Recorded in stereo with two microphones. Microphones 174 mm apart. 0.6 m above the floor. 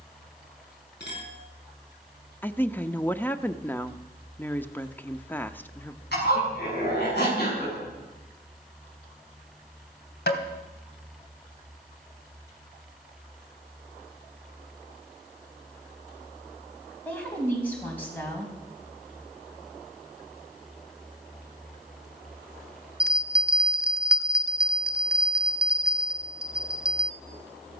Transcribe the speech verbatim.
I think I know what happened now. Mary's breath came fast, and her... They had a niece once, though.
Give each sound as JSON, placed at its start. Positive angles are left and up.
{"t": 1.0, "sound": "a clink", "side_deg": 85, "distance_m": 5.5}
{"t": 2.4, "sound": "a woman speaking", "side_deg": 10, "distance_m": 0.8}
{"t": 6.1, "sound": "a zipper", "side_deg": 75, "distance_m": 6.0}
{"t": 10.3, "sound": "tapping", "side_deg": 75, "distance_m": 2.5}
{"t": 17.1, "sound": "a woman speaking", "side_deg": 10, "distance_m": 4.0}
{"t": 23.0, "sound": "a bell", "side_deg": -65, "distance_m": 0.5}